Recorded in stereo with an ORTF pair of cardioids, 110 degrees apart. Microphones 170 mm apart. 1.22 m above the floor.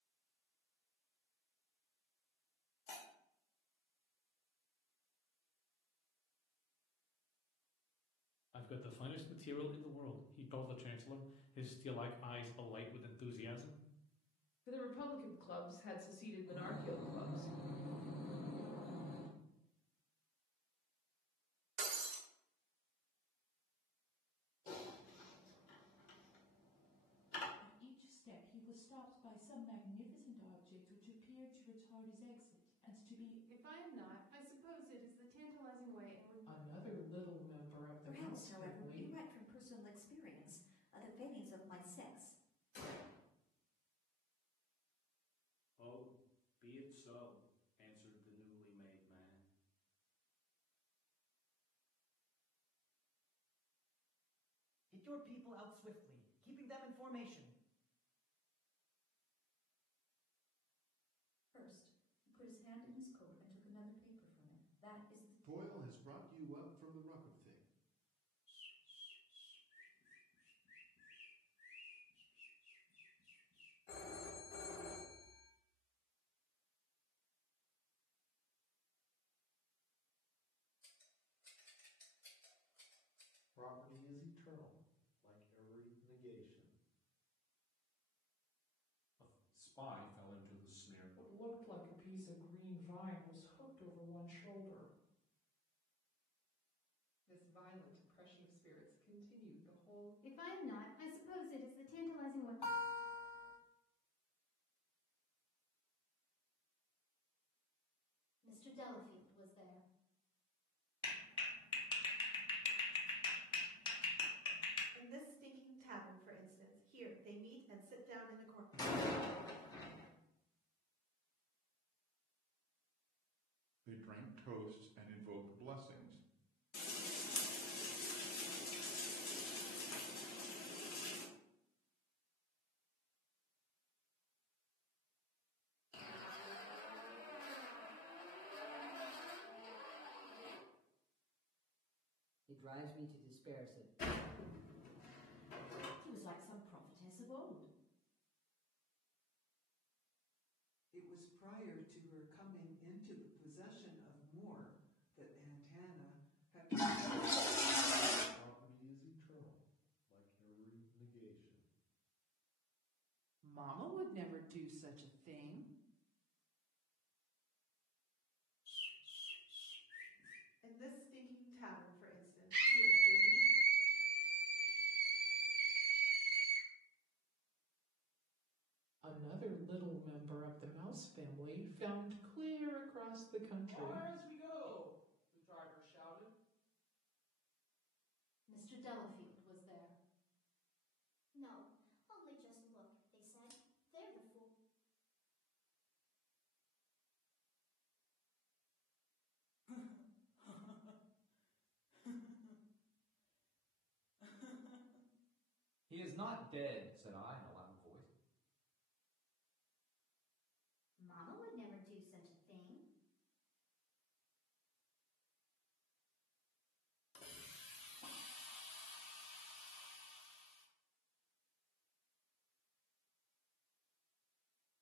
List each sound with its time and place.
2.9 s breaking glass: 65° left, 1.1 m
8.5 s a man speaking: 40° left, 0.5 m
14.7 s a woman speaking: 65° left, 0.8 m
16.5 s breathing: 70° left, 0.9 m
21.8 s breaking glass: 65° right, 0.8 m
24.7 s typing on a keyboard: 60° left, 0.9 m
27.6 s a woman speaking: 35° left, 1.4 m
33.5 s a woman speaking: 70° right, 0.7 m
36.5 s a woman speaking: 35° left, 1.3 m
38.1 s a woman speaking: 55° left, 0.8 m
42.8 s a gunshot: 70° left, 1.0 m
45.8 s a man speaking: 50° left, 0.9 m
54.9 s a man speaking: 5° right, 0.7 m
61.5 s a woman speaking: 30° left, 1.0 m
65.4 s a man speaking: 55° right, 0.5 m
68.5 s a bird: 40° left, 1.3 m
73.9 s a phone ringing: 65° left, 0.7 m
80.8 s scissors: 10° left, 0.7 m
83.6 s a man speaking: 45° left, 1.1 m
89.2 s a man speaking: 20° left, 0.9 m
91.2 s a woman speaking: 45° left, 1.2 m
97.3 s a woman speaking: 25° left, 1.0 m
100.2 s a woman speaking: 50° left, 0.5 m
102.6 s a guitar: 35° left, 1.4 m
108.4 s a woman speaking: 35° left, 1.1 m
111.0 s a clap: 30° left, 0.5 m
115.0 s a woman speaking: 55° right, 0.7 m
118.7 s a door slam: 25° left, 0.5 m
123.9 s a man speaking: 65° right, 0.5 m
126.7 s frying: 65° left, 0.9 m
135.9 s a zipper: 50° left, 1.0 m
142.5 s a man speaking: 30° right, 0.6 m
144.0 s a sliding door: 50° left, 0.9 m
146.0 s a woman speaking: 35° left, 1.4 m
150.9 s a woman speaking: 35° left, 0.8 m
156.7 s a toilet flushing: 15° left, 0.5 m
158.3 s a man speaking: 50° left, 0.7 m
163.4 s a woman speaking: 45° right, 0.5 m
168.7 s a bird: 60° left, 1.0 m
170.6 s a woman speaking: 60° left, 1.0 m
172.5 s a scream: 65° right, 0.5 m
179.0 s a woman speaking: 35° right, 0.6 m
183.7 s a woman speaking: 30° left, 1.0 m
188.5 s a woman speaking: 35° left, 0.7 m
191.3 s a woman speaking: 25° left, 0.9 m
193.4 s scissors: 5° right, 0.8 m
199.7 s laughter: 35° left, 0.6 m
205.9 s a man speaking: 35° right, 0.7 m
211.0 s a woman speaking: 65° left, 1.1 m
217.2 s a hiss: 40° left, 0.7 m